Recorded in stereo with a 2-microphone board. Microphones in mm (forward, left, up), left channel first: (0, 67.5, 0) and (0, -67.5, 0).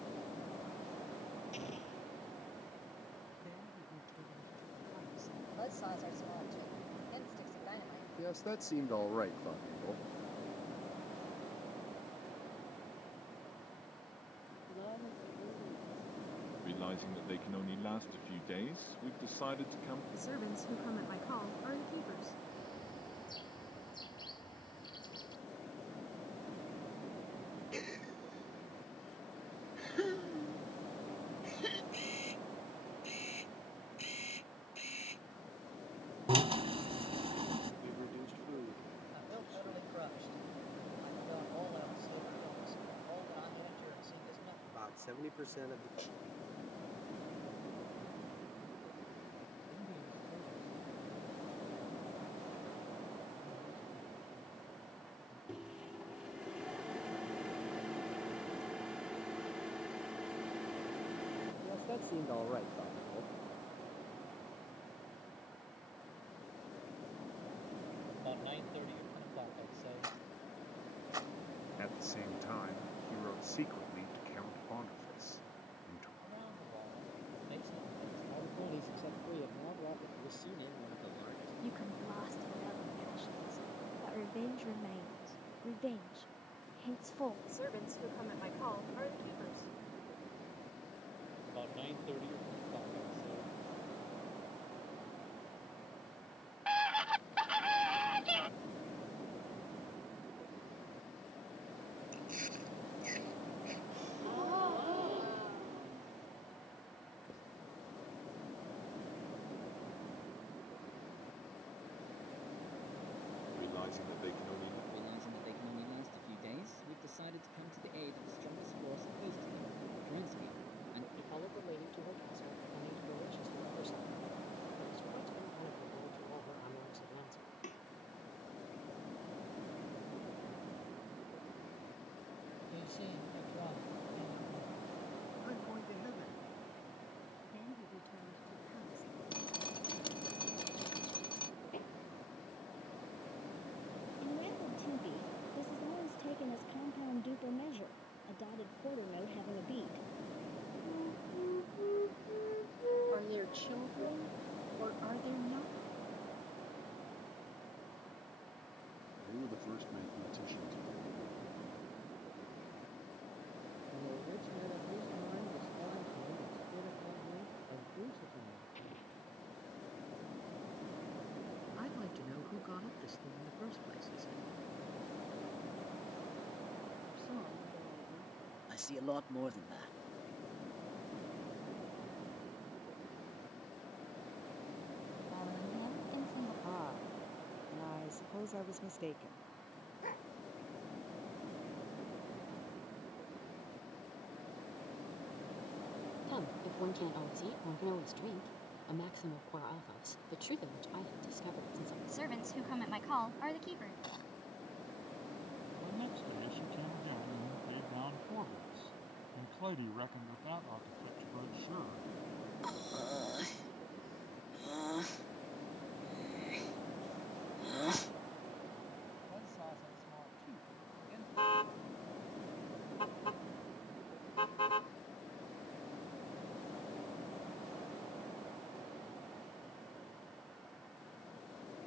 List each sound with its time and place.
1.5 s an explosion: 55° left (ahead or behind)
3.4 s a woman speaking: 25° right (ahead or behind)
5.6 s a woman speaking: 30° left (ahead or behind)
8.2 s a man speaking: 25° left (ahead or behind)
14.7 s a woman speaking: 45° left (ahead or behind)
16.6 s a man speaking: 10° left (ahead or behind)
20.1 s a woman speaking: 25° left (ahead or behind)
22.4 s a bird: 35° left (ahead or behind)
27.7 s a gasp: 5° left (ahead or behind)
31.9 s a camera shutter: 55° left (ahead or behind)
36.3 s a drill: 45° right (ahead or behind)
37.8 s a man speaking: 55° right (ahead or behind)
39.1 s a man speaking: 40° right (ahead or behind)
44.7 s a man speaking: 20° right (ahead or behind)
46.0 s a snare drum: 65° left (ahead or behind)
49.5 s a man speaking: 10° right (ahead or behind)
55.5 s a microwave: 5° right (ahead or behind)
61.6 s a man speaking: 15° left (ahead or behind)
68.2 s a man speaking: 65° right (ahead or behind)
70.0 s a rattle: 30° right (ahead or behind)
71.8 s a man speaking: 20° left (ahead or behind)
76.2 s a man speaking: 55° right (ahead or behind)
78.3 s a man speaking: 65° left (ahead or behind)
80.2 s a man speaking: 30° left (ahead or behind)
81.6 s a woman speaking: centre (ahead or behind)
87.5 s a woman speaking: 20° left (ahead or behind)
91.5 s a man speaking: 5° right (ahead or behind)
96.7 s a scream: 10° right (ahead or behind)
102.1 s chewing: 90° right
103.9 s a gasp: 60° right (ahead or behind)
107.3 s writing: 25° left (ahead or behind)
113.6 s a man speaking: 20° left (ahead or behind)
114.9 s a man speaking: 60° right (ahead or behind)
121.2 s a man speaking: 45° left (ahead or behind)
127.6 s tapping: 65° left (ahead or behind)
132.7 s a man speaking: 45° left (ahead or behind)
135.4 s a man speaking: 25° left (ahead or behind)
137.5 s a woman speaking: 15° left (ahead or behind)
139.3 s dripping: 35° left (ahead or behind)
141.7 s hammering: 85° left
144.2 s a woman speaking: 45° left (ahead or behind)
150.8 s a flute: 65° left (ahead or behind)
153.1 s a woman speaking: 40° right (ahead or behind)
159.2 s a man speaking: 35° right (ahead or behind)
163.9 s a man speaking: 35° right (ahead or behind)
168.8 s an explosion: 60° left (ahead or behind)
171.8 s a woman speaking: centre (ahead or behind)
177.0 s a woman speaking: 35° right (ahead or behind)
178.7 s a man speaking: 5° right (ahead or behind)
185.3 s a woman speaking: 30° left (ahead or behind)
186.6 s a woman speaking: 5° right (ahead or behind)
190.0 s a dog barking: 80° left
196.3 s a woman speaking: 40° left (ahead or behind)
202.1 s a woman speaking: centre (ahead or behind)
204.0 s crushing: 35° left (ahead or behind)
205.8 s a man speaking: 40° right (ahead or behind)
212.6 s breathing: centre (ahead or behind)
219.3 s a woman speaking: centre (ahead or behind)
221.4 s a car horn: 40° left (ahead or behind)